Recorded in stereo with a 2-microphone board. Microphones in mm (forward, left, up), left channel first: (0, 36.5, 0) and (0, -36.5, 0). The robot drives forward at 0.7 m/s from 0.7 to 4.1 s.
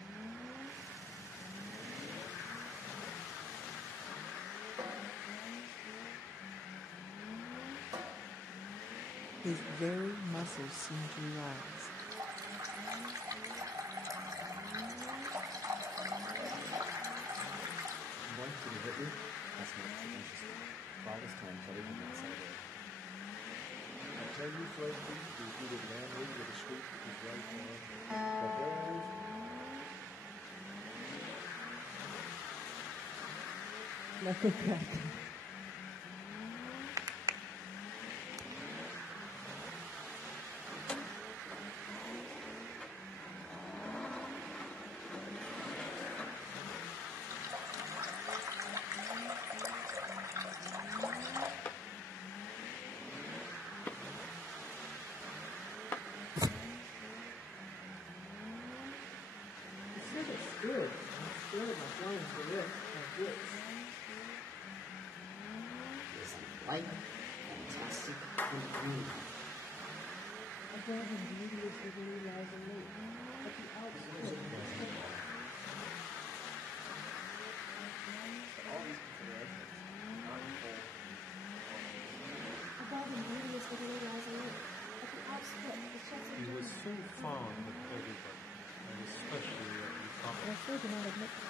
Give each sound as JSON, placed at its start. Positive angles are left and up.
{"t": 4.8, "sound": "a cupboard door", "side_deg": -85, "distance_m": 7.0}
{"t": 9.4, "sound": "a woman speaking", "side_deg": -5, "distance_m": 0.7}
{"t": 12.0, "sound": "a running tap", "side_deg": -65, "distance_m": 3.0}
{"t": 18.2, "sound": "a man speaking", "side_deg": -45, "distance_m": 1.7}
{"t": 24.2, "sound": "a man speaking", "side_deg": 5, "distance_m": 1.6}
{"t": 28.1, "sound": "a guitar", "side_deg": -15, "distance_m": 10.0}
{"t": 34.2, "sound": "a crack", "side_deg": -55, "distance_m": 1.4}
{"t": 40.7, "sound": "keys jangling", "side_deg": 15, "distance_m": 1.4}
{"t": 47.3, "sound": "a running tap", "side_deg": -50, "distance_m": 1.6}
{"t": 51.6, "sound": "a clap", "side_deg": 30, "distance_m": 2.0}
{"t": 56.4, "sound": "tearing paper", "side_deg": -65, "distance_m": 0.7}
{"t": 60.0, "sound": "a woman speaking", "side_deg": 55, "distance_m": 3.5}
{"t": 66.1, "sound": "a man speaking", "side_deg": -50, "distance_m": 4.5}
{"t": 68.4, "sound": "a clap", "side_deg": 30, "distance_m": 1.0}
{"t": 70.7, "sound": "a woman speaking", "side_deg": 65, "distance_m": 1.6}
{"t": 73.9, "sound": "a man speaking", "side_deg": -80, "distance_m": 9.5}
{"t": 78.6, "sound": "a man speaking", "side_deg": -50, "distance_m": 3.0}
{"t": 82.8, "sound": "a woman speaking", "side_deg": -65, "distance_m": 2.5}
{"t": 86.4, "sound": "a man speaking", "side_deg": 30, "distance_m": 1.8}
{"t": 90.4, "sound": "a woman speaking", "side_deg": 10, "distance_m": 0.7}